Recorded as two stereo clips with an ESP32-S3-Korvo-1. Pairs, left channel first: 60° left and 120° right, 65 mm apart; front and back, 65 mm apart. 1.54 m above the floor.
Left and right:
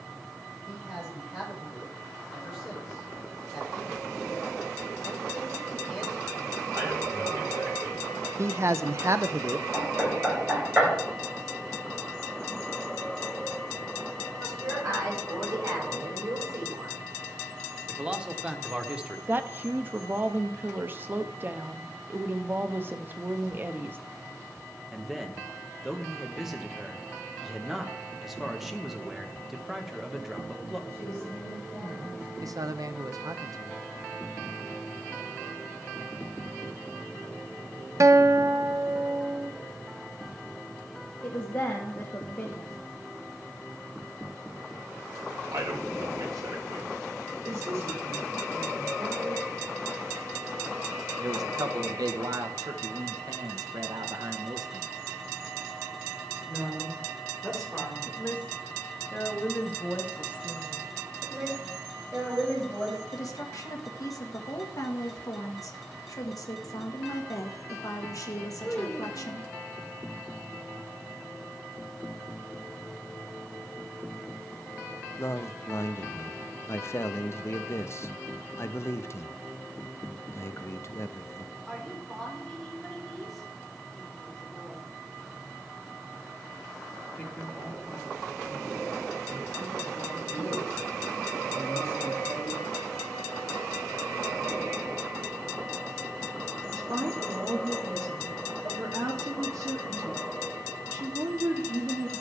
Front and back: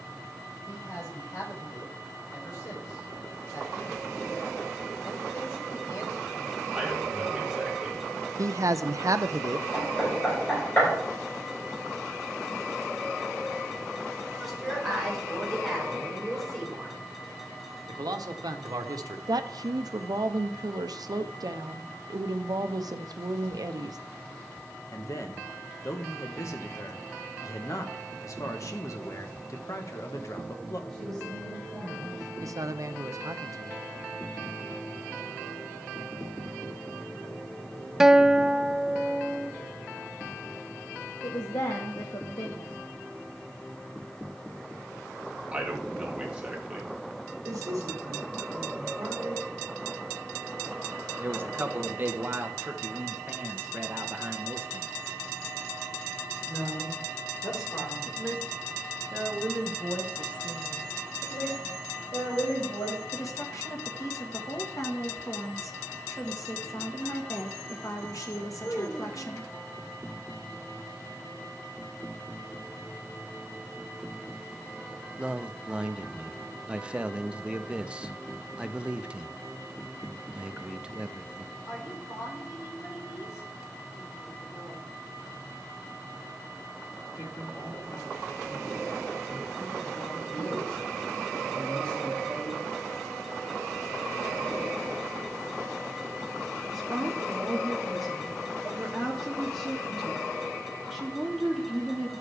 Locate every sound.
0.7 s a man speaking: 35° right, 5.5 m
6.7 s a man speaking: 100° right, 4.5 m
8.4 s a man speaking: 160° right, 0.5 m
9.7 s knocking: 55° right, 6.5 m
14.3 s a woman speaking: 90° right, 6 m
17.9 s a man speaking: 165° left, 1.0 m
19.3 s a woman speaking: straight behind, 0.8 m
24.9 s a man speaking: 35° right, 1.2 m
30.9 s a woman speaking: 85° right, 7 m
32.4 s a man speaking: 145° right, 0.6 m
38.0 s a guitar: 95° right, 0.5 m
41.2 s a woman speaking: 5° left, 1.3 m
45.5 s a man speaking: 105° right, 2 m
47.4 s a woman speaking: 150° right, 3.5 m
51.2 s a man speaking: 125° right, 1.1 m
56.5 s a woman speaking: 25° right, 4.5 m
58.1 s a woman speaking: 120° left, 1.1 m
61.2 s a woman speaking: 35° right, 6 m
63.1 s a woman speaking: 35° left, 1.5 m
68.6 s a child speaking: 10° right, 0.9 m
75.2 s a man speaking: 110° left, 0.5 m
81.7 s a woman speaking: 25° right, 4 m
87.2 s a man speaking: 25° right, 5 m
90.3 s a man speaking: 75° right, 6.5 m
96.6 s a woman speaking: 90° right, 2.5 m